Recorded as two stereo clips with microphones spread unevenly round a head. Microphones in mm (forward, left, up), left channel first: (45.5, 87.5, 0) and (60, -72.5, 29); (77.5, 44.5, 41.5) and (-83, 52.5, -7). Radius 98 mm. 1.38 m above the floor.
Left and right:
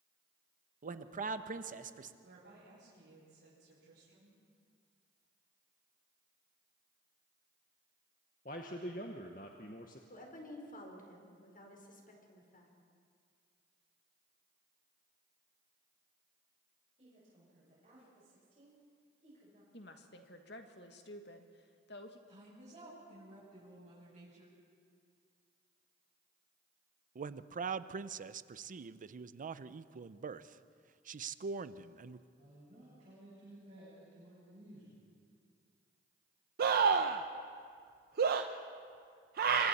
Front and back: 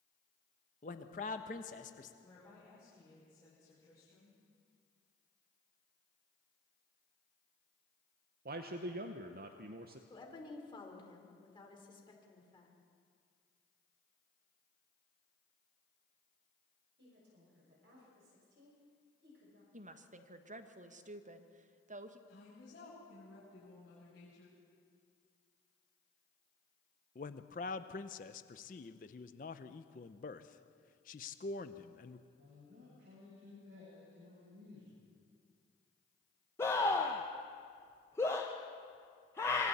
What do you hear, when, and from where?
0.8 s a man speaking: 50° right, 1.1 m
2.2 s a woman speaking: 75° right, 6 m
8.4 s a man speaking: 145° left, 0.9 m
10.1 s a woman speaking: 60° left, 4.5 m
17.0 s a woman speaking: 145° right, 6.5 m
19.7 s a woman speaking: 135° left, 1.5 m
22.3 s a woman speaking: 40° right, 7.5 m
27.1 s a man speaking: 50° right, 0.7 m
32.4 s a man speaking: 145° right, 10 m
36.6 s a scream: 75° right, 0.7 m